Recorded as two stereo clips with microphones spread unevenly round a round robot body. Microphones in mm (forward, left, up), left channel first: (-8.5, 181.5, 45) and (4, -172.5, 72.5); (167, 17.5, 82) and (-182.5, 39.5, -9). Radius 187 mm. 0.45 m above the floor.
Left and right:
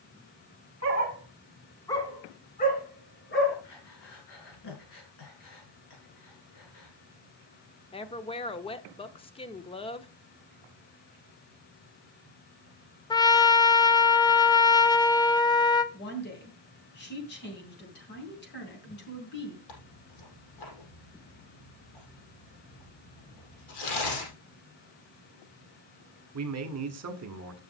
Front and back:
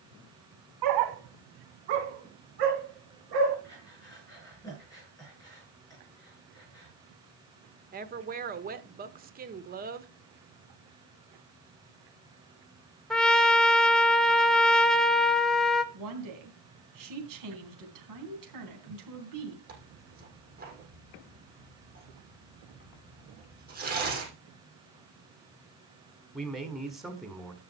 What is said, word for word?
Ever wear a wet buckskin glove? One day, she changed a tiny turnip into a bee. We may need something more.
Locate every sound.
0.8 s a dog barking: 145° right, 1.2 m; by 3.5 s 150° left, 3.5 m
3.6 s breathing: 80° left, 5 m
7.9 s a woman speaking: 155° left, 0.9 m
13.1 s a trumpet: 130° left, 0.9 m
15.9 s a woman speaking: 150° left, 3 m
19.7 s tearing paper: 110° left, 5 m
26.3 s a man speaking: 110° right, 1.7 m